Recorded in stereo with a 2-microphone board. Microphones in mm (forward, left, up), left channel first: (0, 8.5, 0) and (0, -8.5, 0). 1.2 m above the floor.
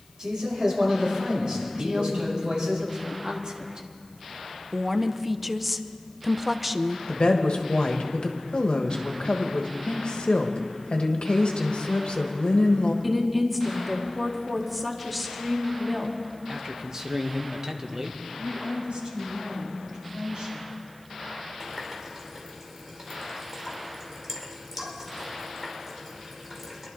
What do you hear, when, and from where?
0.2 s a man speaking: 35° right (ahead or behind), 7 m; by 2.8 s 50° right (ahead or behind), 6.5 m
1.8 s a woman speaking: 45° right (ahead or behind), 2.0 m
4.7 s a woman speaking: 15° right (ahead or behind), 0.7 m
7.1 s a woman speaking: 75° left (ahead or behind), 1.4 m
13.0 s a woman speaking: 10° right (ahead or behind), 1.8 m
16.5 s a man speaking: 30° right (ahead or behind), 1.2 m
18.4 s a woman speaking: 50° right (ahead or behind), 7 m
21.6 s a running tap: 10° right (ahead or behind), 2.5 m